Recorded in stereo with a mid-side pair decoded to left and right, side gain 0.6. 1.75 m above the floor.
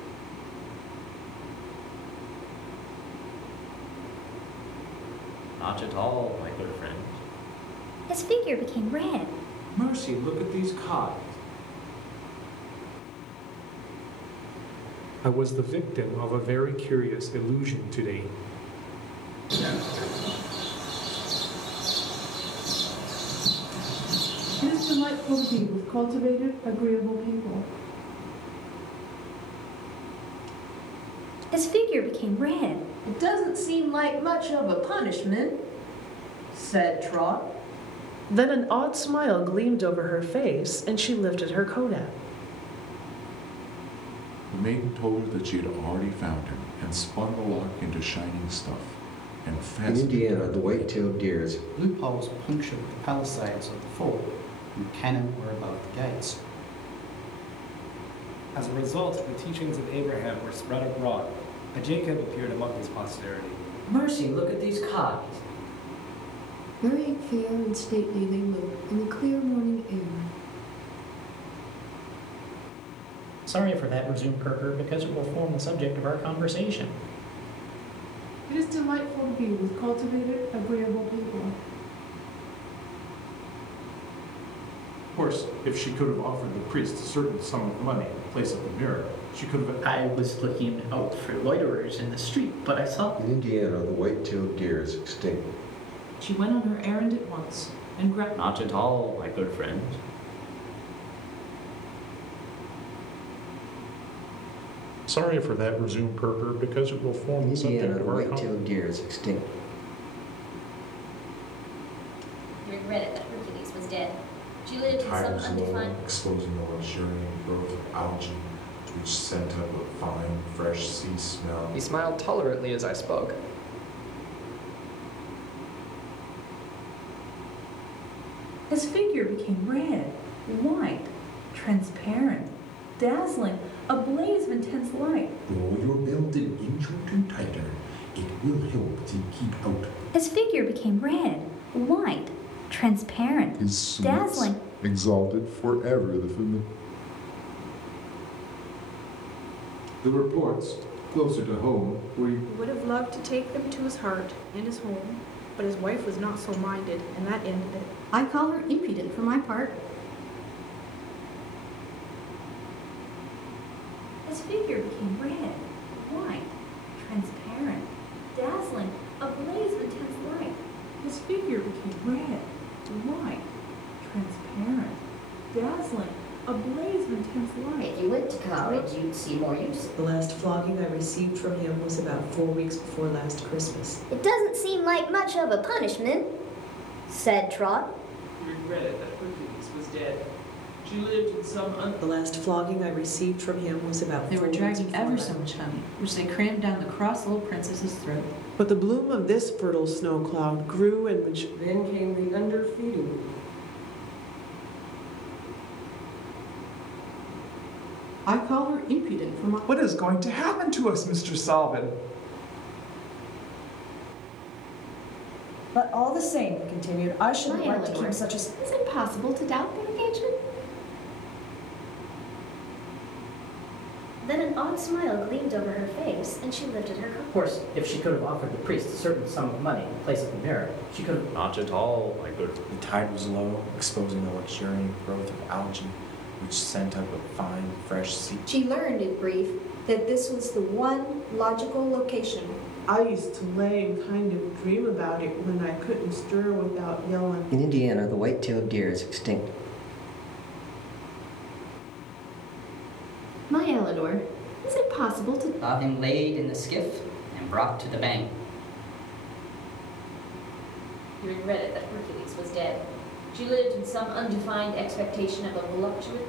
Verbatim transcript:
Not at all, my good friend. His figure became red. Mercy, look at these cards. I was the victim of a very curious illusion today. It is delightful to be with cultivated, agreeable people. His figure became red. It doesn't seem like much of a punishment, said Trot. Then an odd smile gleamed over her face, and she lifted her kodak. The maiden told her that she had already found him, and spun the lock into shining stuff, and fastened it. In Indiana, the white-tailed deers. Loopholes punctured the palisades of the fort, and cannon were above the gates. As a result, the teachings of Abraham were spread abroad, and Jacob appeared among his posterity. Mercy, look at these cards. Very fair and stately they look in the clear morning air. Sorry for that, resumed Kirker, because it will form the subject of our conversation. It is delightful to be with cultivated, agreeable people. Of course, if she could have offered the priest a certain sum of money in place of the mirror, she could have... I was looking out for loiterers in the street, but I saw... In Indiana, the white-tailed deer is extinct. She went on her errand at once, and grabbed... Not at all, my good friend. Sorry for that, resumed Kirker, because it will form the subject of our... Indiana, the white-tailed deer is extinct. He regretted that Hercules was dead. She lived in some undefined... exposing the luxuriant growth of algae, which sent up a fine, fresh sea smell. He smiled tolerantly as I spoke. His figure became red, white, transparent, dazzling, a blaze of intense light. Draw your belt an inch or two tighter. It will help to keep out. His figure became red, white, transparent, his dazzling, exalted forever the familiar. The reports, closer to home, were... He would have loved to take them to his heart and his home, but his wife was not so minded, and that ended it. I call her impudent for my part. His figure became red, white, transparent, dazzling, a blaze of intense light. His figure became red, white, transparent, dazzling, a blaze of intense light. If you went to college, you'd see more use. The last flogging I received from him was about four weeks before last Christmas. It doesn't seem like much of a punishment, said Trot. He regretted that Hercules was dead. She lived in some un... The last flogging I received from him was about They were dragging ever so much honey, which they crammed down the cross little princess's throat. But the bloom of this fertile snow cloud grew and which... Then came the underfeeding. I call her impudent for my... What is going to happen to us, Mister Salvin? But all the same, he continued, I shouldn't like to keep such a... Is it possible to doubt their engagement? Then an odd smile gleamed over her face, and she lifted her cup. Of course, if she could have offered the priest a certain sum of money in place of the mirror, she could have... Not at all, my good... The tide was low, exposing the luxuriant growth of algae, which sent up a fine, fresh sea. She learned, in brief, that this was the one logical location. I used to lay and kind of dream about it when I couldn't stir without yelling. In Indiana, the white-tailed deer is extinct. My Eleanor, is it possible to... Saw him laid in the skiff and brought to the bank. He regretted that Hercules was dead. She lived in some undefined expectation of a voluptuous...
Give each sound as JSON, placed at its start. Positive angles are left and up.
{"t": 5.6, "sound": "a man speaking", "azimuth_deg": 70, "distance_m": 0.7}
{"t": 8.1, "sound": "a woman speaking", "azimuth_deg": -20, "distance_m": 0.5}
{"t": 9.7, "sound": "a man speaking", "azimuth_deg": -60, "distance_m": 1.3}
{"t": 15.2, "sound": "a man speaking", "azimuth_deg": -55, "distance_m": 0.6}
{"t": 19.5, "sound": "a bird", "azimuth_deg": -60, "distance_m": 0.8}
{"t": 24.6, "sound": "a woman speaking", "azimuth_deg": -45, "distance_m": 0.8}
{"t": 31.5, "sound": "a woman speaking", "azimuth_deg": -50, "distance_m": 0.7}
{"t": 33.0, "sound": "a woman speaking", "azimuth_deg": -65, "distance_m": 1.2}
{"t": 38.3, "sound": "a woman speaking", "azimuth_deg": -40, "distance_m": 0.6}
{"t": 44.5, "sound": "a man speaking", "azimuth_deg": -45, "distance_m": 0.8}
{"t": 49.9, "sound": "a man speaking", "azimuth_deg": -60, "distance_m": 1.1}
{"t": 51.8, "sound": "a man speaking", "azimuth_deg": -50, "distance_m": 0.9}
{"t": 58.5, "sound": "a man speaking", "azimuth_deg": 60, "distance_m": 0.7}
{"t": 63.9, "sound": "a man speaking", "azimuth_deg": -70, "distance_m": 1.4}
{"t": 66.8, "sound": "a woman speaking", "azimuth_deg": -50, "distance_m": 1.0}
{"t": 73.5, "sound": "a man speaking", "azimuth_deg": -55, "distance_m": 0.8}
{"t": 78.5, "sound": "a woman speaking", "azimuth_deg": -65, "distance_m": 1.2}
{"t": 85.2, "sound": "a man speaking", "azimuth_deg": -55, "distance_m": 1.0}
{"t": 89.8, "sound": "a man speaking", "azimuth_deg": -60, "distance_m": 1.4}
{"t": 93.2, "sound": "a man speaking", "azimuth_deg": -55, "distance_m": 0.7}
{"t": 96.2, "sound": "a woman speaking", "azimuth_deg": -50, "distance_m": 1.0}
{"t": 98.3, "sound": "a man speaking", "azimuth_deg": -45, "distance_m": 0.8}
{"t": 105.1, "sound": "a man speaking", "azimuth_deg": -45, "distance_m": 0.5}
{"t": 107.4, "sound": "a man speaking", "azimuth_deg": -45, "distance_m": 0.8}
{"t": 112.7, "sound": "a woman speaking", "azimuth_deg": -65, "distance_m": 1.1}
{"t": 114.9, "sound": "a man speaking", "azimuth_deg": -65, "distance_m": 1.4}
{"t": 121.7, "sound": "a man speaking", "azimuth_deg": -45, "distance_m": 0.6}
{"t": 128.7, "sound": "a woman speaking", "azimuth_deg": -55, "distance_m": 0.8}
{"t": 135.5, "sound": "a man speaking", "azimuth_deg": -60, "distance_m": 1.4}
{"t": 140.1, "sound": "a woman speaking", "azimuth_deg": 40, "distance_m": 0.6}
{"t": 143.6, "sound": "a man speaking", "azimuth_deg": 35, "distance_m": 0.5}
{"t": 150.0, "sound": "a man speaking", "azimuth_deg": -60, "distance_m": 1.3}
{"t": 152.5, "sound": "a woman speaking", "azimuth_deg": -50, "distance_m": 0.6}
{"t": 158.1, "sound": "a woman speaking", "azimuth_deg": -45, "distance_m": 0.9}
{"t": 164.3, "sound": "a woman speaking", "azimuth_deg": -65, "distance_m": 0.9}
{"t": 171.0, "sound": "a woman speaking", "azimuth_deg": -60, "distance_m": 1.2}
{"t": 177.8, "sound": "a woman speaking", "azimuth_deg": -65, "distance_m": 1.0}
{"t": 180.0, "sound": "a woman speaking", "azimuth_deg": -65, "distance_m": 1.5}
{"t": 184.1, "sound": "a woman speaking", "azimuth_deg": -50, "distance_m": 0.6}
{"t": 188.4, "sound": "a woman speaking", "azimuth_deg": -60, "distance_m": 1.4}
{"t": 192.0, "sound": "a woman speaking", "azimuth_deg": -65, "distance_m": 0.6}
{"t": 194.3, "sound": "a woman speaking", "azimuth_deg": -55, "distance_m": 1.0}
{"t": 198.6, "sound": "a woman speaking", "azimuth_deg": -45, "distance_m": 0.5}
{"t": 201.6, "sound": "a woman speaking", "azimuth_deg": -60, "distance_m": 1.5}
{"t": 208.3, "sound": "a woman speaking", "azimuth_deg": -65, "distance_m": 1.3}
{"t": 209.7, "sound": "a woman speaking", "azimuth_deg": -40, "distance_m": 0.7}
{"t": 215.8, "sound": "a woman speaking", "azimuth_deg": 60, "distance_m": 0.7}
{"t": 217.5, "sound": "a woman speaking", "azimuth_deg": -55, "distance_m": 1.0}
{"t": 224.2, "sound": "a woman speaking", "azimuth_deg": -70, "distance_m": 1.1}
{"t": 227.3, "sound": "a man speaking", "azimuth_deg": -65, "distance_m": 1.1}
{"t": 231.3, "sound": "a man speaking", "azimuth_deg": -55, "distance_m": 0.6}
{"t": 232.7, "sound": "a man speaking", "azimuth_deg": -50, "distance_m": 0.8}
{"t": 238.5, "sound": "a woman speaking", "azimuth_deg": -70, "distance_m": 1.1}
{"t": 242.9, "sound": "a woman speaking", "azimuth_deg": -65, "distance_m": 1.4}
{"t": 247.5, "sound": "a man speaking", "azimuth_deg": -35, "distance_m": 0.7}
{"t": 253.5, "sound": "a woman speaking", "azimuth_deg": -55, "distance_m": 1.1}
{"t": 255.6, "sound": "a man speaking", "azimuth_deg": -65, "distance_m": 1.4}
{"t": 261.2, "sound": "a woman speaking", "azimuth_deg": -65, "distance_m": 0.9}